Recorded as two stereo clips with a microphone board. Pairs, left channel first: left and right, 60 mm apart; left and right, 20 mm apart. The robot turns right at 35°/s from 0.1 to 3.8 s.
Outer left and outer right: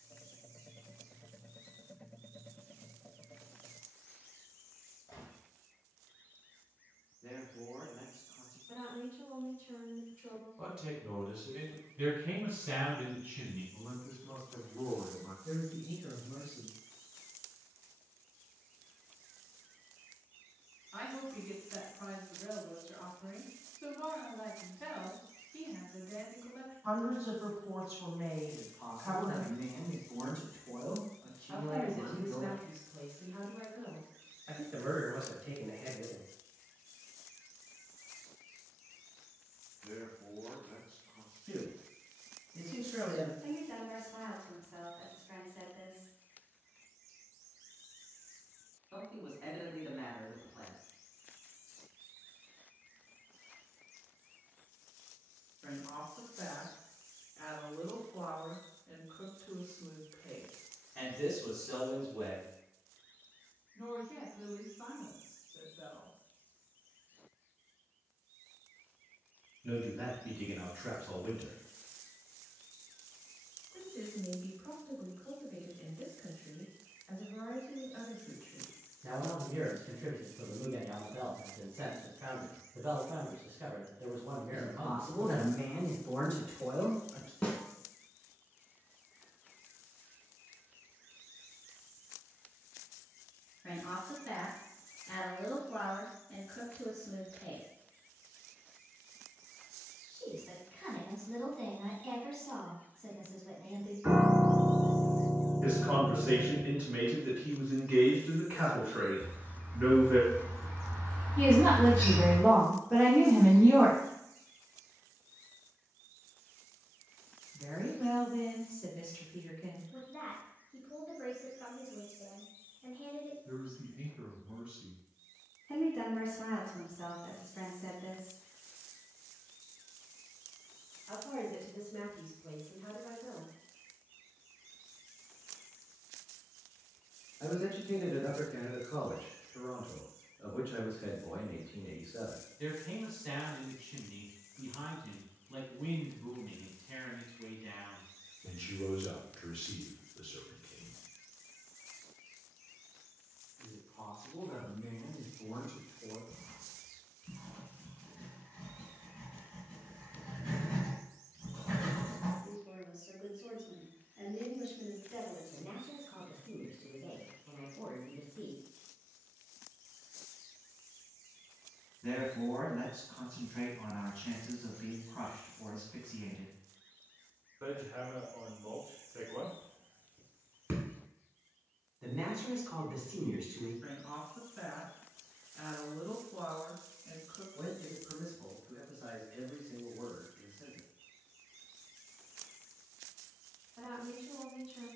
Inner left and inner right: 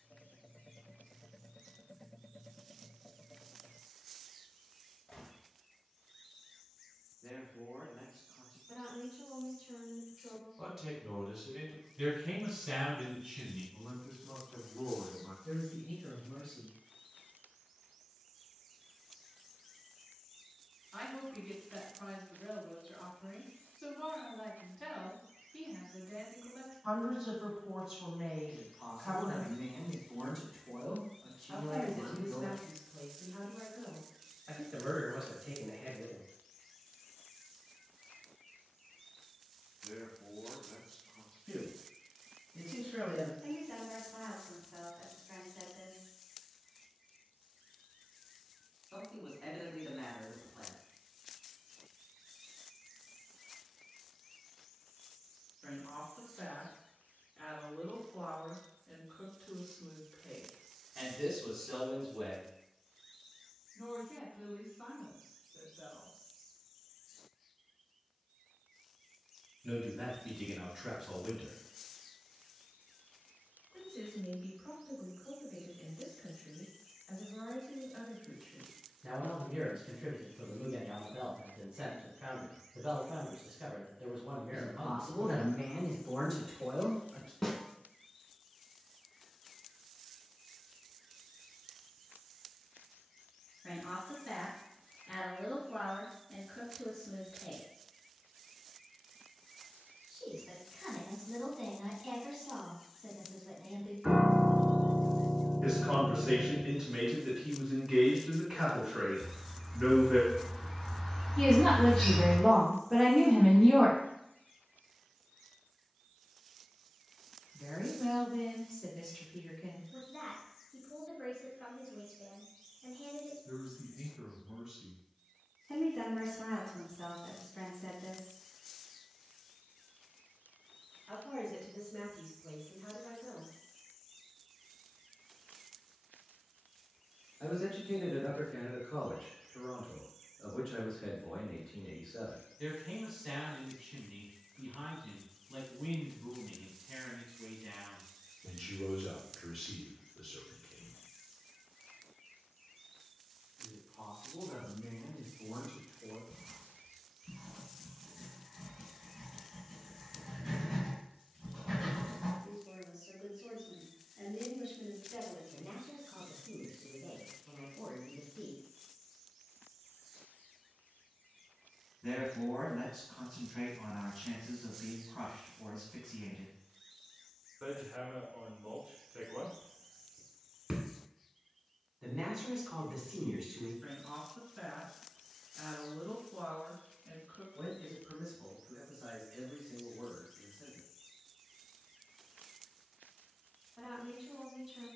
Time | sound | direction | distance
5.1 | a gunshot | 65° left (ahead or behind) | 1.1 m
7.2 | a man speaking | 25° left (ahead or behind) | 1.9 m
8.7 | a woman speaking | 20° left (ahead or behind) | 1.9 m
10.6 | a man speaking | 10° right (ahead or behind) | 1.1 m
12.0 | a man speaking | 30° right (ahead or behind) | 1.2 m
13.7 | a man speaking | 20° left (ahead or behind) | 1.2 m
15.4 | a man speaking | 35° left (ahead or behind) | 1.2 m
20.9 | a woman speaking | 30° left (ahead or behind) | 1.6 m
26.8 | a woman speaking | 15° right (ahead or behind) | 1.5 m
28.5 | a man speaking | 20° left (ahead or behind) | 1.2 m
31.5 | a woman speaking | 10° right (ahead or behind) | 1.2 m
34.5 | a man speaking | centre (ahead or behind) | 1.1 m
39.8 | a man speaking | 15° left (ahead or behind) | 1.1 m
41.5 | a man speaking | 5° left (ahead or behind) | 1.6 m
43.4 | a woman speaking | 15° right (ahead or behind) | 1.1 m
48.9 | a man speaking | 25° left (ahead or behind) | 1.6 m
55.6 | a woman speaking | 25° left (ahead or behind) | 1.3 m
61.0 | a man speaking | 10° left (ahead or behind) | 1.6 m
63.8 | a woman speaking | 25° left (ahead or behind) | 1.7 m
69.6 | a man speaking | 20° right (ahead or behind) | 1.4 m
73.7 | a woman speaking | 30° left (ahead or behind) | 1.4 m
79.0 | a man speaking | 30° right (ahead or behind) | 1.1 m
84.5 | a man speaking | 25° left (ahead or behind) | 1.9 m
87.4 | a snare drum | 20° left (ahead or behind) | 0.6 m
93.6 | a woman speaking | 10° left (ahead or behind) | 1.7 m
100.1 | a woman speaking | 10° left (ahead or behind) | 1.1 m
104.0 | a piano | 15° right (ahead or behind) | 1.6 m
105.6 | a man speaking | 20° right (ahead or behind) | 1.5 m
109.2 | a bird | 35° left (ahead or behind) | 1.4 m
111.4 | a woman speaking | 20° left (ahead or behind) | 1.4 m
117.5 | a woman speaking | 25° left (ahead or behind) | 1.8 m
119.9 | a woman speaking | 40° left (ahead or behind) | 1.8 m
123.5 | a man speaking | 15° right (ahead or behind) | 1.2 m
125.7 | a woman speaking | 25° left (ahead or behind) | 1.0 m
131.1 | a woman speaking | 40° left (ahead or behind) | 1.8 m
137.4 | a man speaking | 35° left (ahead or behind) | 1.9 m
142.6 | a man speaking | 5° left (ahead or behind) | 1.0 m
148.4 | a man speaking | 15° left (ahead or behind) | 1.9 m
153.6 | a man speaking | 40° left (ahead or behind) | 1.5 m
156.3 | writing | 20° left (ahead or behind) | 1.6 m
162.4 | a woman speaking | 15° right (ahead or behind) | 1.0 m
165.5 | a woman speaking | 5° right (ahead or behind) | 1.4 m
172.0 | a man speaking | 25° left (ahead or behind) | 1.6 m
177.6 | hammering | 45° right (ahead or behind) | 0.7 m
182.0 | a woman speaking | 15° right (ahead or behind) | 1.1 m
183.8 | a woman speaking | centre (ahead or behind) | 1.6 m
187.6 | a man speaking | 15° right (ahead or behind) | 1.4 m
193.8 | a woman speaking | 20° right (ahead or behind) | 1.7 m